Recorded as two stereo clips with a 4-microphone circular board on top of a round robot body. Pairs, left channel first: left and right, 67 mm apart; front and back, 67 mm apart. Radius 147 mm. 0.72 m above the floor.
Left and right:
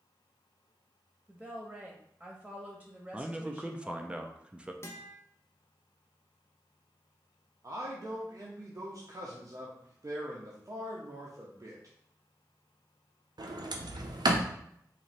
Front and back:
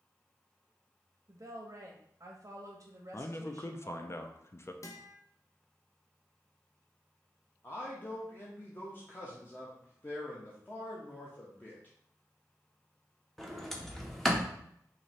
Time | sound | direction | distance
1.3 | a woman speaking | 165° right | 0.9 m
3.1 | a man speaking | 25° right | 0.6 m
4.8 | a guitar | 40° left | 0.8 m
7.6 | a man speaking | 60° right | 0.8 m
13.4 | a sliding door | 85° right | 0.5 m